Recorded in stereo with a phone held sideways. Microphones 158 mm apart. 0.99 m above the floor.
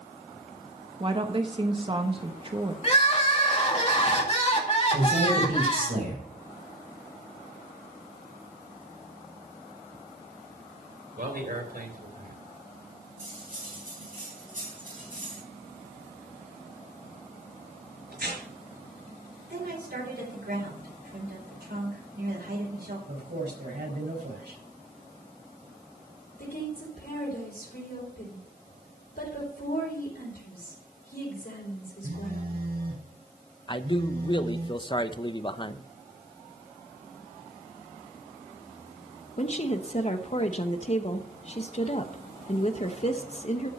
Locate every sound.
1.0 s a woman speaking: 30° right (ahead or behind), 1.0 m
2.8 s crying: 40° left (ahead or behind), 1.7 m
4.9 s a man speaking: 65° right (ahead or behind), 4.5 m
11.2 s a man speaking: 65° right (ahead or behind), 3.5 m
13.2 s cutlery clinking: 55° right (ahead or behind), 4 m
18.1 s tearing paper: 80° right, 5 m
19.5 s a woman speaking: 80° right, 4.5 m
23.1 s a man speaking: 80° right, 4.5 m
26.4 s a woman speaking: 70° left (ahead or behind), 4.5 m
32.0 s a phone buzzing: 75° right (ahead or behind), 4.5 m
33.7 s a man speaking: 30° left (ahead or behind), 0.6 m
39.4 s a woman speaking: 40° left (ahead or behind), 1.0 m